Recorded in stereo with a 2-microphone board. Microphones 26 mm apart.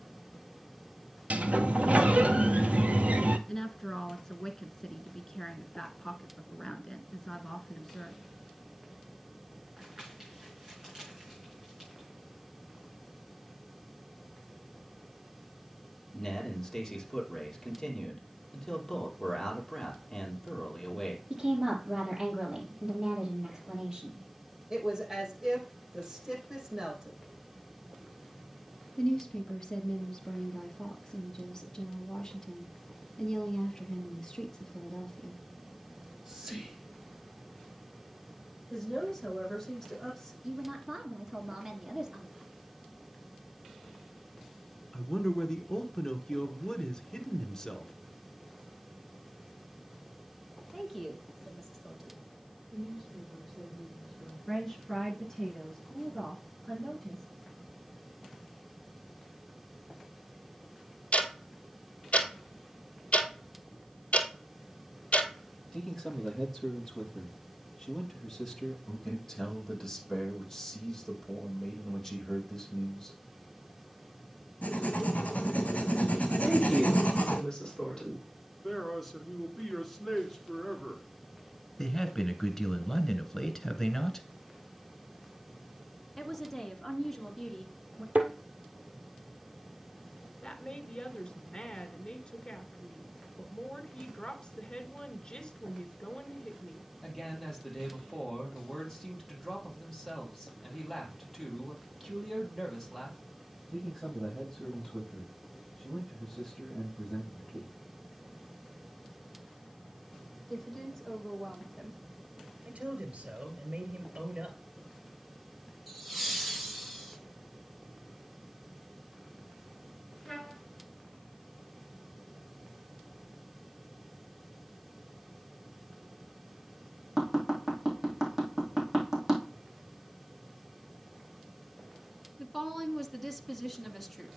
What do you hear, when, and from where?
1.3 s a sliding door: 65° right (ahead or behind), 0.7 m
3.5 s a woman speaking: 20° left (ahead or behind), 1.5 m
9.8 s crumpling: 15° right (ahead or behind), 5.5 m
16.1 s a man speaking: 20° left (ahead or behind), 3 m
21.3 s a woman speaking: 15° right (ahead or behind), 3.5 m
24.7 s a woman speaking: 15° right (ahead or behind), 4.5 m
29.0 s a woman speaking: 25° left (ahead or behind), 2 m
35.9 s whispering: 10° right (ahead or behind), 3.5 m
38.7 s a woman speaking: 10° left (ahead or behind), 5.5 m
40.4 s a woman speaking: 20° right (ahead or behind), 1.7 m
44.9 s a man speaking: 25° left (ahead or behind), 1.2 m
50.7 s a woman speaking: centre (ahead or behind), 3 m
52.7 s a woman speaking: 5° left (ahead or behind), 6 m
54.5 s a woman speaking: 15° left (ahead or behind), 6.5 m
61.1 s ticking: 65° left (ahead or behind), 1.5 m
65.7 s a man speaking: 10° left (ahead or behind), 2.5 m
68.9 s a man speaking: 15° left (ahead or behind), 4.5 m
74.6 s writing: 75° left (ahead or behind), 1.7 m
76.4 s a woman speaking: 15° left (ahead or behind), 3.5 m
78.6 s a man speaking: 10° left (ahead or behind), 1.7 m
81.8 s a man speaking: 20° left (ahead or behind), 1.2 m
86.2 s a woman speaking: 15° left (ahead or behind), 1.4 m
88.2 s a thud: 70° right (ahead or behind), 1.8 m
90.4 s a woman speaking: 40° left (ahead or behind), 1.4 m
97.0 s a man speaking: 5° left (ahead or behind), 4 m
103.7 s a man speaking: 15° left (ahead or behind), 5 m
110.5 s a woman speaking: 10° left (ahead or behind), 6 m
112.7 s a man speaking: 55° right (ahead or behind), 2 m
115.9 s laughter: 5° left (ahead or behind), 2.5 m
120.2 s a trumpet: 15° left (ahead or behind), 1.9 m
127.2 s tapping: 15° right (ahead or behind), 3 m
132.4 s a woman speaking: 10° left (ahead or behind), 1.1 m